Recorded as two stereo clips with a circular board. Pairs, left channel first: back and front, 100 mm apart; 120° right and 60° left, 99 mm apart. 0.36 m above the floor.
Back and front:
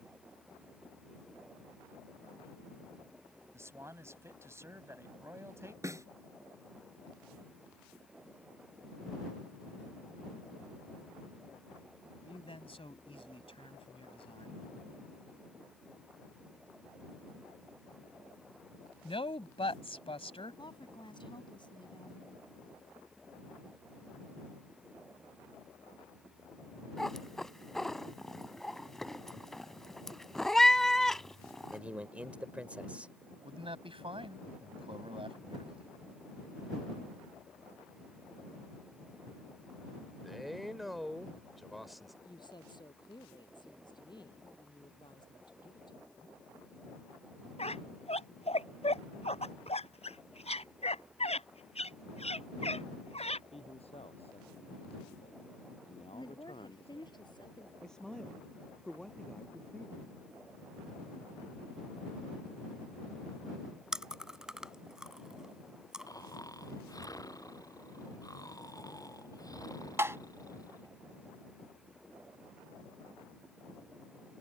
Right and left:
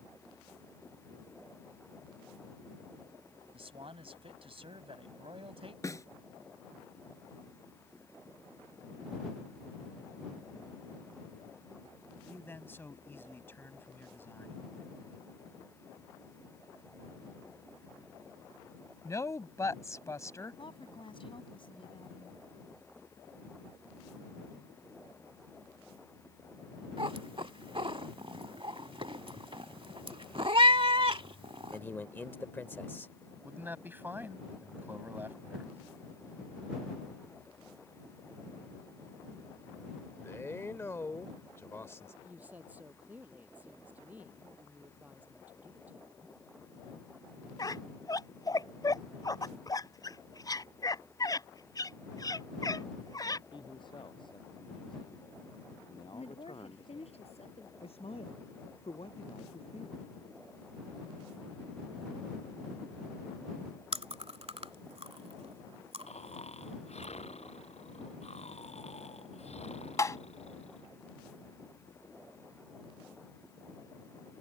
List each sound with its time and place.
3.5 s a man speaking: 60° left
5.8 s a snare drum: 60° right
12.2 s a man speaking: 175° left
19.0 s a woman speaking: straight behind
20.6 s a woman speaking: 145° right
27.0 s a cat meowing: 95° left
31.7 s a man speaking: 65° right
33.5 s a man speaking: 10° right
40.2 s a man speaking: 90° right
42.2 s a woman speaking: 135° left
47.6 s a squeak: 175° right
53.5 s a man speaking: 165° right
56.1 s a woman speaking: 135° right
57.8 s a man speaking: 95° right
63.9 s chewing: 85° left
66.1 s snoring: 125° right
70.0 s tapping: 65° right